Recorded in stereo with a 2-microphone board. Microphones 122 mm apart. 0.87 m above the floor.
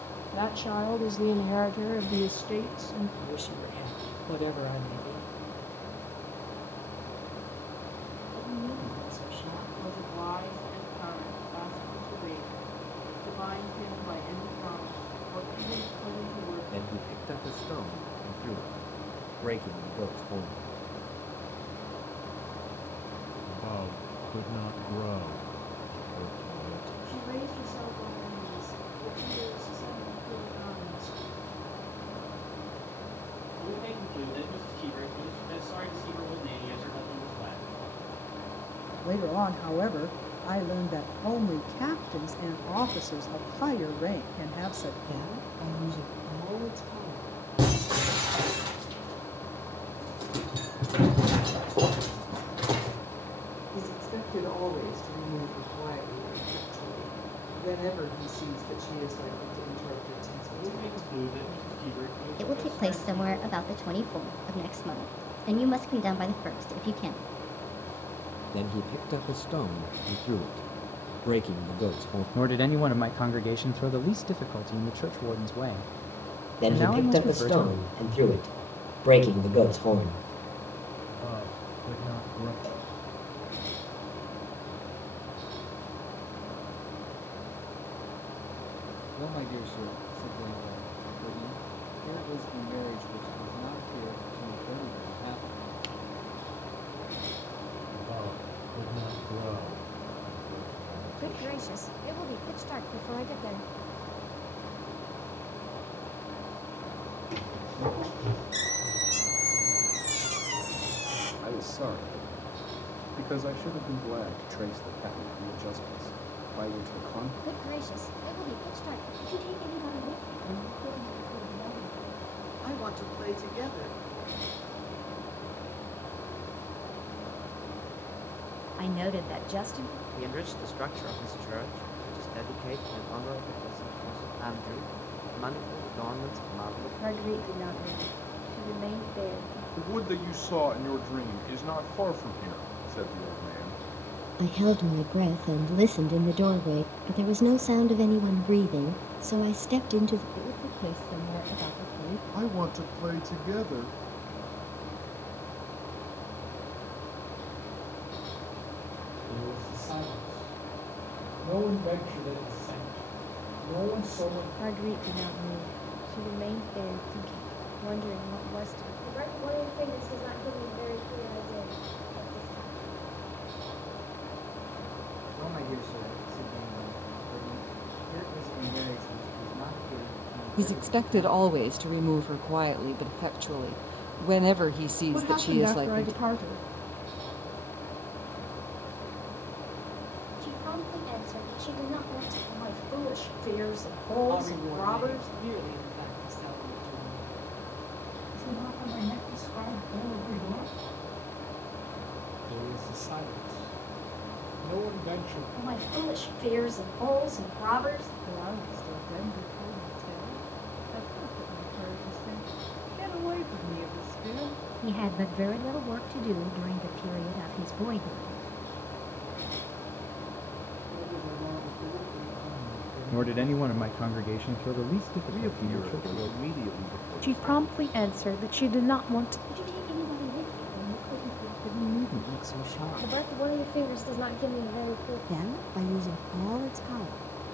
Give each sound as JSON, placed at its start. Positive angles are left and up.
{"t": 0.3, "sound": "a woman speaking", "side_deg": 40, "distance_m": 1.5}
{"t": 3.2, "sound": "a man speaking", "side_deg": 60, "distance_m": 1.5}
{"t": 8.3, "sound": "a woman speaking", "side_deg": -55, "distance_m": 3.5}
{"t": 9.8, "sound": "a woman speaking", "side_deg": 15, "distance_m": 6.5}
{"t": 16.7, "sound": "a man speaking", "side_deg": 15, "distance_m": 1.1}
{"t": 23.5, "sound": "a man speaking", "side_deg": 50, "distance_m": 0.8}
{"t": 27.1, "sound": "a woman speaking", "side_deg": 0, "distance_m": 8.0}
{"t": 33.6, "sound": "a man speaking", "side_deg": 15, "distance_m": 8.5}
{"t": 39.0, "sound": "a woman speaking", "side_deg": 30, "distance_m": 1.4}
{"t": 45.1, "sound": "a woman speaking", "side_deg": -55, "distance_m": 3.5}
{"t": 47.6, "sound": "breaking glass", "side_deg": -40, "distance_m": 6.5}
{"t": 53.7, "sound": "a woman speaking", "side_deg": 30, "distance_m": 2.5}
{"t": 60.5, "sound": "a man speaking", "side_deg": -5, "distance_m": 9.0}
{"t": 62.4, "sound": "a woman speaking", "side_deg": 5, "distance_m": 1.5}
{"t": 68.5, "sound": "a man speaking", "side_deg": 50, "distance_m": 0.6}
{"t": 72.3, "sound": "a man speaking", "side_deg": 35, "distance_m": 0.7}
{"t": 76.6, "sound": "a man speaking", "side_deg": 75, "distance_m": 3.5}
{"t": 81.1, "sound": "a man speaking", "side_deg": 25, "distance_m": 1.7}
{"t": 82.6, "sound": "a cowbell", "side_deg": 55, "distance_m": 2.5}
{"t": 89.2, "sound": "a man speaking", "side_deg": 55, "distance_m": 1.0}
{"t": 95.8, "sound": "a camera shutter", "side_deg": -45, "distance_m": 0.8}
{"t": 97.9, "sound": "a man speaking", "side_deg": -50, "distance_m": 4.0}
{"t": 101.2, "sound": "a woman speaking", "side_deg": 25, "distance_m": 1.0}
{"t": 107.3, "sound": "a squeak", "side_deg": -85, "distance_m": 1.9}
{"t": 111.4, "sound": "a man speaking", "side_deg": -30, "distance_m": 1.6}
{"t": 117.4, "sound": "a woman speaking", "side_deg": 35, "distance_m": 0.9}
{"t": 119.2, "sound": "a woman speaking", "side_deg": 5, "distance_m": 5.5}
{"t": 122.6, "sound": "a man speaking", "side_deg": 10, "distance_m": 2.5}
{"t": 128.8, "sound": "a woman speaking", "side_deg": -10, "distance_m": 0.9}
{"t": 130.2, "sound": "a man speaking", "side_deg": 5, "distance_m": 1.0}
{"t": 137.0, "sound": "a woman speaking", "side_deg": -15, "distance_m": 2.0}
{"t": 139.8, "sound": "a man speaking", "side_deg": 20, "distance_m": 1.3}
{"t": 144.4, "sound": "a woman speaking", "side_deg": -60, "distance_m": 0.7}
{"t": 150.3, "sound": "a woman speaking", "side_deg": 45, "distance_m": 1.0}
{"t": 152.3, "sound": "a man speaking", "side_deg": -25, "distance_m": 0.9}
{"t": 159.3, "sound": "a man speaking", "side_deg": -55, "distance_m": 6.0}
{"t": 164.6, "sound": "a woman speaking", "side_deg": 0, "distance_m": 0.7}
{"t": 169.0, "sound": "a woman speaking", "side_deg": 15, "distance_m": 3.0}
{"t": 175.4, "sound": "a man speaking", "side_deg": -30, "distance_m": 3.0}
{"t": 180.6, "sound": "a woman speaking", "side_deg": -45, "distance_m": 0.6}
{"t": 185.1, "sound": "a woman speaking", "side_deg": -55, "distance_m": 1.3}
{"t": 190.4, "sound": "a woman speaking", "side_deg": -35, "distance_m": 3.5}
{"t": 192.5, "sound": "a woman speaking", "side_deg": 25, "distance_m": 4.0}
{"t": 194.3, "sound": "a woman speaking", "side_deg": -75, "distance_m": 2.5}
{"t": 198.3, "sound": "a woman speaking", "side_deg": 10, "distance_m": 9.0}
{"t": 202.5, "sound": "a man speaking", "side_deg": -75, "distance_m": 2.5}
{"t": 205.6, "sound": "a woman speaking", "side_deg": 0, "distance_m": 9.0}
{"t": 208.3, "sound": "a woman speaking", "side_deg": -25, "distance_m": 1.6}
{"t": 214.8, "sound": "a woman speaking", "side_deg": -10, "distance_m": 1.0}
{"t": 220.9, "sound": "a man speaking", "side_deg": -65, "distance_m": 2.5}
{"t": 223.1, "sound": "a man speaking", "side_deg": 15, "distance_m": 0.7}
{"t": 225.3, "sound": "a man speaking", "side_deg": 15, "distance_m": 0.9}
{"t": 227.2, "sound": "a woman speaking", "side_deg": 20, "distance_m": 0.6}
{"t": 229.5, "sound": "a woman speaking", "side_deg": -75, "distance_m": 4.0}
{"t": 231.6, "sound": "a woman speaking", "side_deg": 30, "distance_m": 0.8}
{"t": 233.0, "sound": "a woman speaking", "side_deg": 45, "distance_m": 1.3}
{"t": 235.3, "sound": "a woman speaking", "side_deg": -25, "distance_m": 0.6}